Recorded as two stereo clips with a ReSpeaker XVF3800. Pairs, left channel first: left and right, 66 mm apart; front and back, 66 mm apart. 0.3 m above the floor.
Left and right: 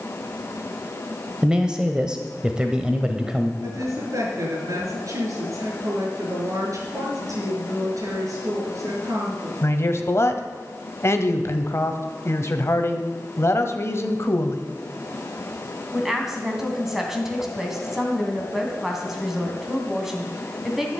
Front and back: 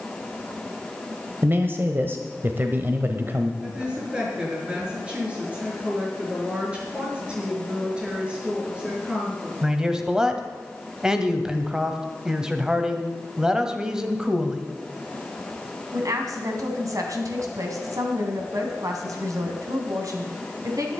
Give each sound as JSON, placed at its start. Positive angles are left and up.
{"t": 1.4, "sound": "a man speaking", "azimuth_deg": -155, "distance_m": 1.1}
{"t": 3.6, "sound": "a woman speaking", "azimuth_deg": -105, "distance_m": 5.5}
{"t": 9.6, "sound": "a man speaking", "azimuth_deg": 105, "distance_m": 1.4}
{"t": 15.9, "sound": "a woman speaking", "azimuth_deg": -170, "distance_m": 3.0}